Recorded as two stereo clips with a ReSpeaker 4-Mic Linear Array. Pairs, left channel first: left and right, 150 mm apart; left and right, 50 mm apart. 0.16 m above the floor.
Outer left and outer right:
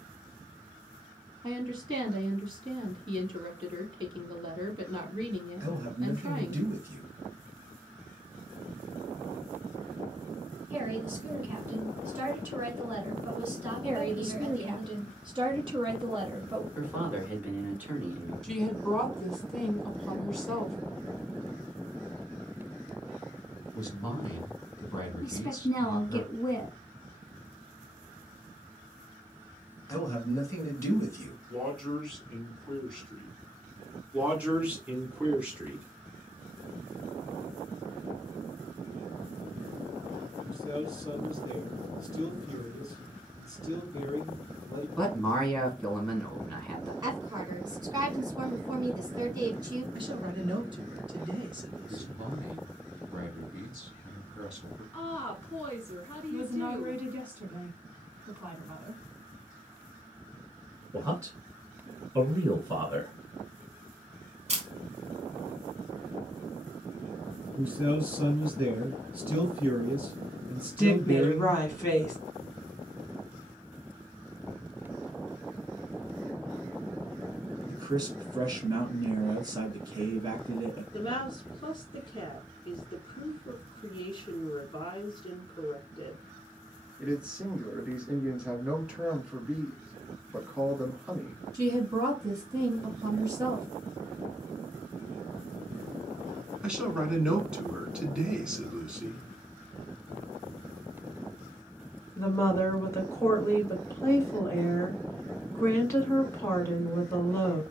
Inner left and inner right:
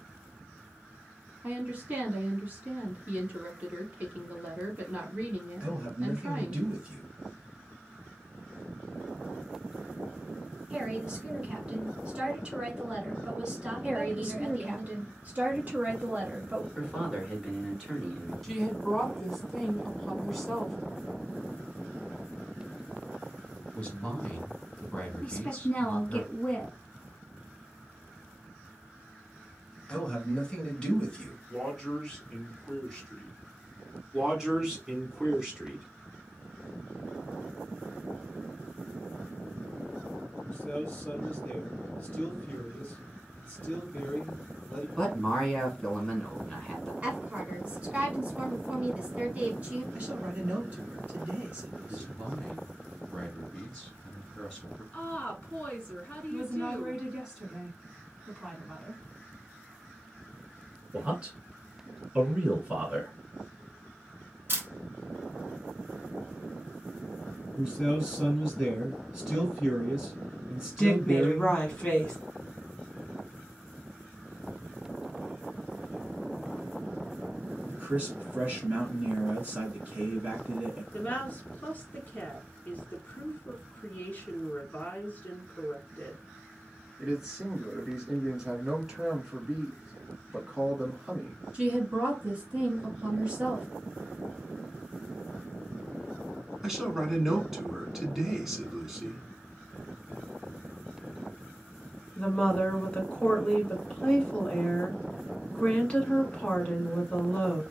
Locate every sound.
1.4 s a woman speaking: 30° right (ahead or behind), 1.3 m
5.6 s a man speaking: 20° right (ahead or behind), 2.0 m
10.7 s a woman speaking: 15° right (ahead or behind), 2 m
13.8 s a woman speaking: 35° right (ahead or behind), 1.2 m
16.8 s a man speaking: 10° right (ahead or behind), 1.8 m
18.4 s a woman speaking: 5° left (ahead or behind), 1.2 m
23.7 s a man speaking: 25° left (ahead or behind), 1.2 m
25.2 s a woman speaking: 25° left (ahead or behind), 1.2 m
29.9 s a man speaking: 20° left (ahead or behind), 1.2 m
31.5 s a man speaking: 5° left (ahead or behind), 1.4 m
34.1 s a man speaking: 10° right (ahead or behind), 1.2 m
40.4 s a man speaking: 25° left (ahead or behind), 1.2 m
45.0 s a man speaking: 5° left (ahead or behind), 1.5 m
47.0 s a woman speaking: 25° right (ahead or behind), 1.1 m
49.9 s a man speaking: 35° right (ahead or behind), 1.9 m
51.9 s a man speaking: centre (ahead or behind), 1.3 m
54.9 s a woman speaking: 15° left (ahead or behind), 1.7 m
56.3 s a woman speaking: 10° right (ahead or behind), 1.7 m
60.9 s a man speaking: 20° right (ahead or behind), 2.0 m
64.5 s a camera shutter: 45° right (ahead or behind), 0.9 m
67.6 s a man speaking: 10° right (ahead or behind), 1.4 m
70.8 s a woman speaking: 25° left (ahead or behind), 1.3 m
77.7 s a man speaking: 30° right (ahead or behind), 1.5 m
80.9 s a woman speaking: 30° left (ahead or behind), 1.4 m
87.0 s a man speaking: 10° right (ahead or behind), 1.5 m
91.5 s a woman speaking: 25° right (ahead or behind), 1.9 m
96.6 s a man speaking: 5° right (ahead or behind), 1.2 m
102.2 s a woman speaking: 20° left (ahead or behind), 1.3 m